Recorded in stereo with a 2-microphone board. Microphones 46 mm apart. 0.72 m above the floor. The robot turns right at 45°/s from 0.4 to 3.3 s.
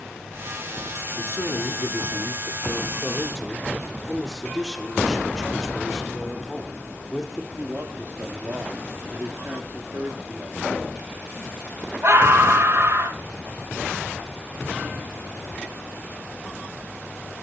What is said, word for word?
Return Ibrahim fell into and the sedition which the church was carrying on with the corrupted of God who had preferred to them.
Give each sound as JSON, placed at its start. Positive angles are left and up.
{"t": 1.2, "sound": "a man speaking", "azimuth_deg": 80, "distance_m": 1.8}
{"t": 7.6, "sound": "a man speaking", "side_deg": -60, "distance_m": 1.6}
{"t": 12.0, "sound": "a scream", "side_deg": -50, "distance_m": 4.5}